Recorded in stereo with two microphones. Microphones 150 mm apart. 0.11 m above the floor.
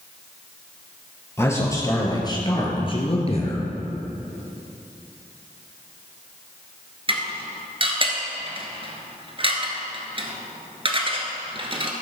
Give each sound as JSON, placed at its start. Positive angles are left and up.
{"t": 1.4, "sound": "a man speaking", "side_deg": 15, "distance_m": 2.5}
{"t": 7.1, "sound": "dishes clattering", "side_deg": -35, "distance_m": 1.2}